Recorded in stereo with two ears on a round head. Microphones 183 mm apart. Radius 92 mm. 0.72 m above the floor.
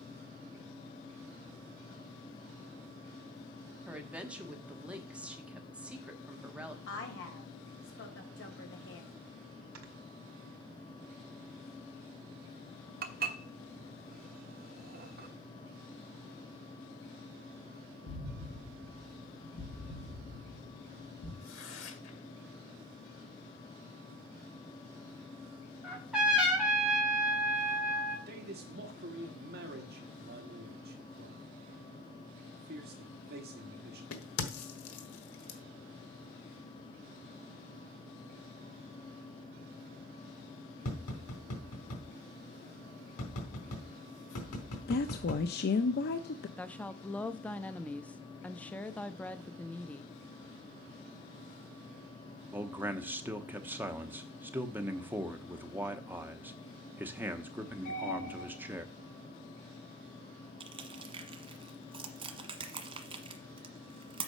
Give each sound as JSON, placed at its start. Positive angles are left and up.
{"t": 3.9, "sound": "a woman speaking", "side_deg": -5, "distance_m": 1.6}
{"t": 6.9, "sound": "a woman speaking", "side_deg": 65, "distance_m": 3.5}
{"t": 9.8, "sound": "snoring", "side_deg": -80, "distance_m": 2.0}
{"t": 13.0, "sound": "dishes clattering", "side_deg": -50, "distance_m": 1.2}
{"t": 18.1, "sound": "an explosion", "side_deg": 55, "distance_m": 1.9}
{"t": 21.4, "sound": "tearing paper", "side_deg": 65, "distance_m": 2.0}
{"t": 25.8, "sound": "a trumpet", "side_deg": -5, "distance_m": 3.0}
{"t": 28.3, "sound": "a man speaking", "side_deg": -50, "distance_m": 1.6}
{"t": 34.1, "sound": "a crack", "side_deg": 80, "distance_m": 1.4}
{"t": 40.9, "sound": "tapping", "side_deg": 85, "distance_m": 4.0}
{"t": 44.9, "sound": "a woman speaking", "side_deg": 50, "distance_m": 0.6}
{"t": 46.6, "sound": "a woman speaking", "side_deg": 5, "distance_m": 0.6}
{"t": 52.5, "sound": "a man speaking", "side_deg": -10, "distance_m": 1.0}
{"t": 57.9, "sound": "an alarm", "side_deg": 60, "distance_m": 5.5}
{"t": 60.6, "sound": "crushing", "side_deg": -25, "distance_m": 1.3}